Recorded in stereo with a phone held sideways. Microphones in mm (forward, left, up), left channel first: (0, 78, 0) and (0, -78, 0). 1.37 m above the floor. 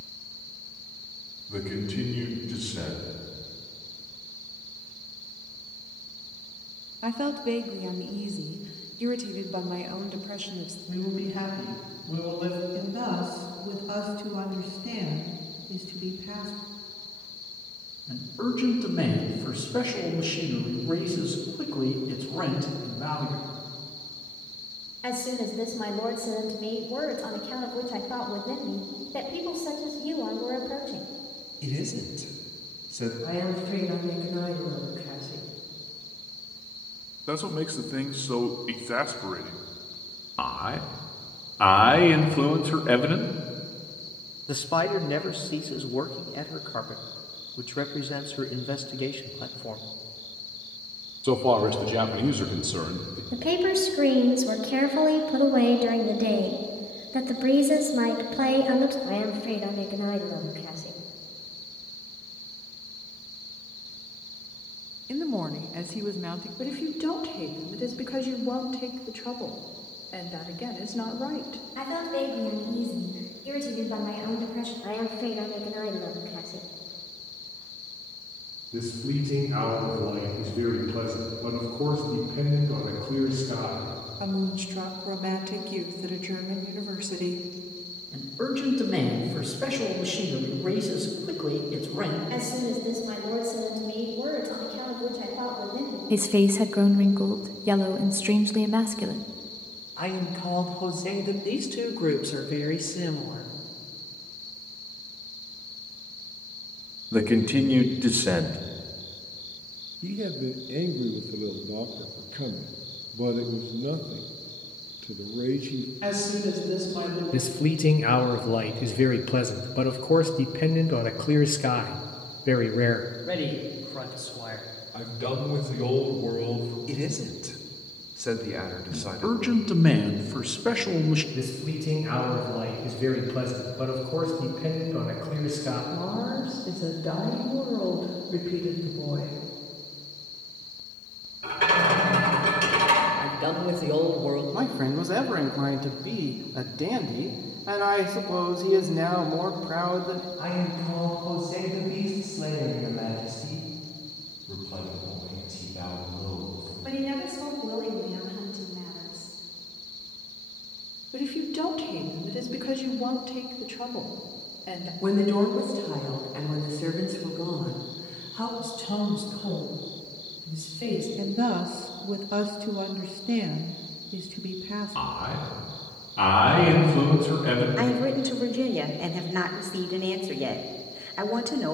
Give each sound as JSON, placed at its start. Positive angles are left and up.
{"t": 1.5, "sound": "a man speaking", "side_deg": 0, "distance_m": 3.5}
{"t": 7.0, "sound": "a woman speaking", "side_deg": -55, "distance_m": 0.7}
{"t": 10.9, "sound": "a man speaking", "side_deg": 65, "distance_m": 4.0}
{"t": 12.7, "sound": "a woman speaking", "side_deg": -80, "distance_m": 2.0}
{"t": 18.1, "sound": "a man speaking", "side_deg": 30, "distance_m": 2.5}
{"t": 25.0, "sound": "a woman speaking", "side_deg": 30, "distance_m": 1.4}
{"t": 31.6, "sound": "a man speaking", "side_deg": -65, "distance_m": 1.7}
{"t": 33.2, "sound": "a woman speaking", "side_deg": 45, "distance_m": 4.0}
{"t": 37.3, "sound": "a man speaking", "side_deg": -10, "distance_m": 0.6}
{"t": 40.4, "sound": "a man speaking", "side_deg": 10, "distance_m": 0.8}
{"t": 44.5, "sound": "a man speaking", "side_deg": 35, "distance_m": 0.6}
{"t": 51.2, "sound": "a man speaking", "side_deg": -35, "distance_m": 0.8}
{"t": 53.3, "sound": "a woman speaking", "side_deg": -80, "distance_m": 1.0}
{"t": 59.0, "sound": "a woman speaking", "side_deg": 45, "distance_m": 1.2}
{"t": 65.1, "sound": "a woman speaking", "side_deg": -10, "distance_m": 0.5}
{"t": 66.6, "sound": "a woman speaking", "side_deg": 15, "distance_m": 1.1}
{"t": 71.8, "sound": "a woman speaking", "side_deg": 65, "distance_m": 4.0}
{"t": 74.8, "sound": "a woman speaking", "side_deg": 30, "distance_m": 0.9}
{"t": 78.7, "sound": "a man speaking", "side_deg": -55, "distance_m": 2.0}
{"t": 84.2, "sound": "a woman speaking", "side_deg": -65, "distance_m": 1.0}
{"t": 88.1, "sound": "a man speaking", "side_deg": 0, "distance_m": 2.0}
{"t": 92.3, "sound": "a woman speaking", "side_deg": -65, "distance_m": 2.5}
{"t": 96.1, "sound": "a woman speaking", "side_deg": -15, "distance_m": 0.6}
{"t": 100.0, "sound": "a man speaking", "side_deg": 60, "distance_m": 1.3}
{"t": 101.4, "sound": "a woman speaking", "side_deg": 70, "distance_m": 1.0}
{"t": 107.1, "sound": "a man speaking", "side_deg": -15, "distance_m": 0.7}
{"t": 110.0, "sound": "a man speaking", "side_deg": -70, "distance_m": 0.6}
{"t": 116.0, "sound": "a woman speaking", "side_deg": -50, "distance_m": 5.0}
{"t": 117.3, "sound": "a man speaking", "side_deg": 70, "distance_m": 0.6}
{"t": 123.2, "sound": "a man speaking", "side_deg": 25, "distance_m": 1.6}
{"t": 124.9, "sound": "a man speaking", "side_deg": 60, "distance_m": 1.7}
{"t": 126.9, "sound": "a man speaking", "side_deg": -5, "distance_m": 1.0}
{"t": 128.9, "sound": "a man speaking", "side_deg": -5, "distance_m": 0.8}
{"t": 131.3, "sound": "a man speaking", "side_deg": 0, "distance_m": 2.5}
{"t": 135.9, "sound": "a woman speaking", "side_deg": 30, "distance_m": 1.5}
{"t": 141.4, "sound": "a rattle", "side_deg": -70, "distance_m": 2.5}
{"t": 143.2, "sound": "a man speaking", "side_deg": -70, "distance_m": 1.4}
{"t": 144.5, "sound": "a man speaking", "side_deg": -25, "distance_m": 0.7}
{"t": 150.4, "sound": "a man speaking", "side_deg": 55, "distance_m": 2.5}
{"t": 156.8, "sound": "a woman speaking", "side_deg": -10, "distance_m": 4.5}
{"t": 161.1, "sound": "a woman speaking", "side_deg": 60, "distance_m": 1.4}
{"t": 165.0, "sound": "a woman speaking", "side_deg": 15, "distance_m": 1.9}
{"t": 168.6, "sound": "a woman speaking", "side_deg": 65, "distance_m": 4.0}
{"t": 171.2, "sound": "a woman speaking", "side_deg": -65, "distance_m": 0.5}
{"t": 174.9, "sound": "a man speaking", "side_deg": 70, "distance_m": 4.0}
{"t": 177.8, "sound": "a woman speaking", "side_deg": -15, "distance_m": 0.9}